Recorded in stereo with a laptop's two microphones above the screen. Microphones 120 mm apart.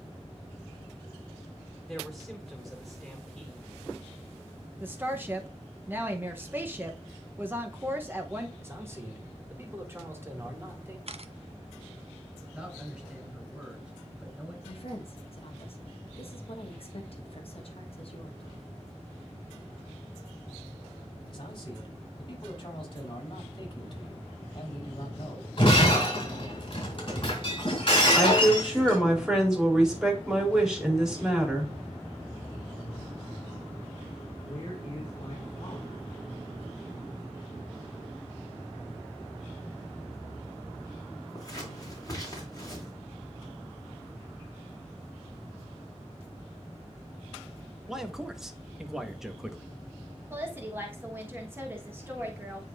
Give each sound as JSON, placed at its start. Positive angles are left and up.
{"t": 1.9, "sound": "a man speaking", "side_deg": 0, "distance_m": 2.0}
{"t": 4.8, "sound": "a woman speaking", "side_deg": -20, "distance_m": 0.8}
{"t": 8.6, "sound": "a man speaking", "side_deg": -20, "distance_m": 2.5}
{"t": 11.1, "sound": "a camera shutter", "side_deg": -55, "distance_m": 0.6}
{"t": 12.6, "sound": "a man speaking", "side_deg": -5, "distance_m": 4.0}
{"t": 14.7, "sound": "a woman speaking", "side_deg": 50, "distance_m": 1.3}
{"t": 21.3, "sound": "a man speaking", "side_deg": 40, "distance_m": 4.0}
{"t": 25.6, "sound": "breaking glass", "side_deg": 45, "distance_m": 3.5}
{"t": 28.1, "sound": "a woman speaking", "side_deg": -5, "distance_m": 3.5}
{"t": 34.5, "sound": "a man speaking", "side_deg": 35, "distance_m": 1.9}
{"t": 41.4, "sound": "scissors", "side_deg": 30, "distance_m": 3.0}
{"t": 47.9, "sound": "a man speaking", "side_deg": -5, "distance_m": 1.3}
{"t": 50.3, "sound": "a woman speaking", "side_deg": -20, "distance_m": 1.3}